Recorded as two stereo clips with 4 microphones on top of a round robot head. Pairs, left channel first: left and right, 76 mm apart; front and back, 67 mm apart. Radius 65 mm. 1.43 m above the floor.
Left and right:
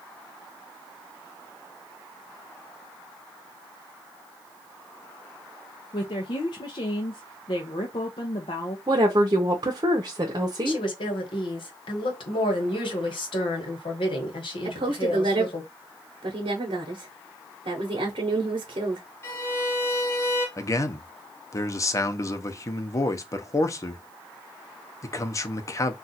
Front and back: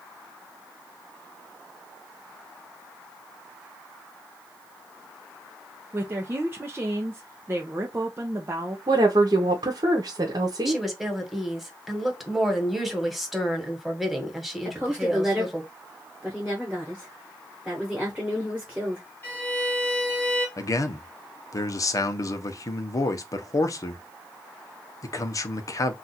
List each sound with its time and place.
5.9 s a woman speaking: 125° left, 0.6 m
8.9 s a woman speaking: 140° right, 0.7 m
10.7 s a woman speaking: 95° left, 1.3 m
14.7 s a woman speaking: 90° right, 0.9 m
19.2 s a violin: 50° left, 1.0 m
20.6 s a man speaking: 40° left, 0.7 m